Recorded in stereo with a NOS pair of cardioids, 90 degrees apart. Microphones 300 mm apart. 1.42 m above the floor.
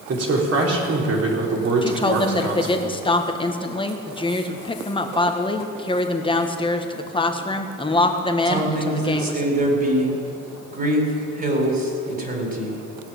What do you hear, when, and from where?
0.1 s a man speaking: 50° right, 3.5 m
1.8 s a woman speaking: 15° left, 1.5 m
8.4 s a man speaking: 30° right, 4 m